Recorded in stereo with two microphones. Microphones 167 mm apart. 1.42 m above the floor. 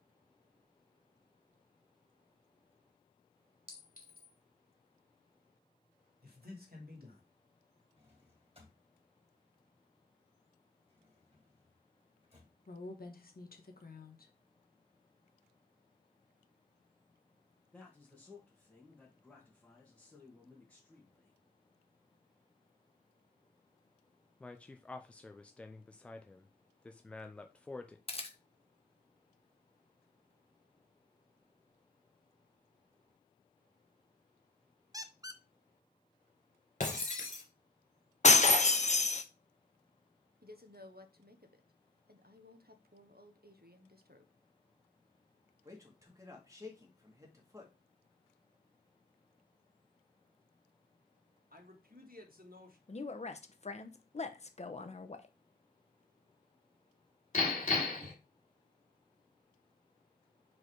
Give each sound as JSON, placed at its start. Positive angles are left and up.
{"t": 3.7, "sound": "a clink", "side_deg": 60, "distance_m": 3.0}
{"t": 6.2, "sound": "a man speaking", "side_deg": -65, "distance_m": 2.5}
{"t": 8.0, "sound": "a drawer", "side_deg": -35, "distance_m": 3.0}
{"t": 12.7, "sound": "a woman speaking", "side_deg": 60, "distance_m": 1.4}
{"t": 17.7, "sound": "a man speaking", "side_deg": 5, "distance_m": 1.5}
{"t": 24.4, "sound": "a man speaking", "side_deg": 5, "distance_m": 0.6}
{"t": 28.1, "sound": "a camera shutter", "side_deg": 35, "distance_m": 1.0}
{"t": 34.9, "sound": "a squeak", "side_deg": -20, "distance_m": 0.5}
{"t": 36.8, "sound": "breaking glass", "side_deg": 45, "distance_m": 2.0}
{"t": 38.2, "sound": "breaking glass", "side_deg": 45, "distance_m": 0.7}
{"t": 40.4, "sound": "a woman speaking", "side_deg": -65, "distance_m": 0.9}
{"t": 45.6, "sound": "a man speaking", "side_deg": -20, "distance_m": 1.9}
{"t": 51.5, "sound": "a man speaking", "side_deg": -60, "distance_m": 1.5}
{"t": 52.9, "sound": "a woman speaking", "side_deg": 40, "distance_m": 0.8}
{"t": 57.3, "sound": "hammering", "side_deg": 50, "distance_m": 3.0}